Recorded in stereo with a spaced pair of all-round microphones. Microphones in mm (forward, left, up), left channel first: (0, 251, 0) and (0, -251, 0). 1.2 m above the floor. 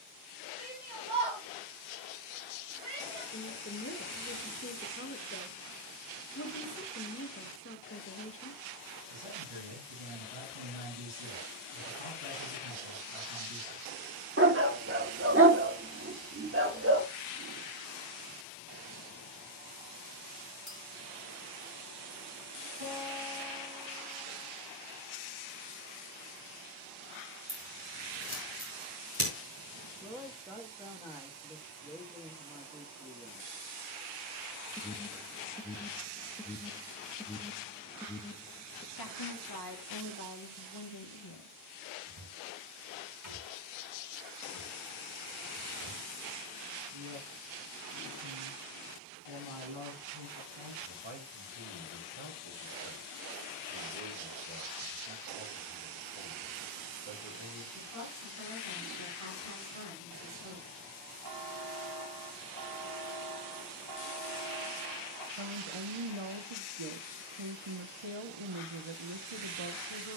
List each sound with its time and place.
0.6 s a shout: 80° right, 3.5 m; by 3.2 s 75° right (ahead or behind), 4.5 m
3.3 s a woman speaking: 25° left (ahead or behind), 1.7 m
9.1 s a man speaking: 75° right (ahead or behind), 7 m
14.4 s a dog barking: 25° right (ahead or behind), 1.0 m
20.7 s a clink: 35° left (ahead or behind), 2.5 m
22.8 s a guitar: 70° right (ahead or behind), 8.5 m
27.5 s scissors: 75° right (ahead or behind), 4 m
30.0 s a man speaking: 5° right (ahead or behind), 1.3 m
34.8 s an alarm: centre (ahead or behind), 1.2 m
38.9 s a woman speaking: 45° left (ahead or behind), 2.5 m
42.1 s a cupboard door: 65° right (ahead or behind), 5 m
46.9 s a woman speaking: 80° right, 8 m
50.8 s a man speaking: 60° right (ahead or behind), 2.5 m
57.8 s a woman speaking: 85° right, 8.5 m
61.2 s a buzzer: 45° right (ahead or behind), 1.5 m
65.4 s a woman speaking: 60° right (ahead or behind), 1.0 m